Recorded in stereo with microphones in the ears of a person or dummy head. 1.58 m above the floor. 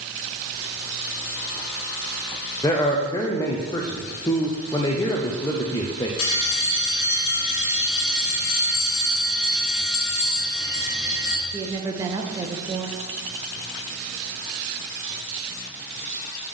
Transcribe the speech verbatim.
There are very many persons who, when they hear of this liberty of faith, we have never been up there before.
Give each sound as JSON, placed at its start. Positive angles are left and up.
{"t": 2.6, "sound": "a man speaking", "side_deg": 20, "distance_m": 0.5}
{"t": 6.2, "sound": "a bell", "side_deg": 80, "distance_m": 1.3}
{"t": 11.5, "sound": "a woman speaking", "side_deg": -15, "distance_m": 0.8}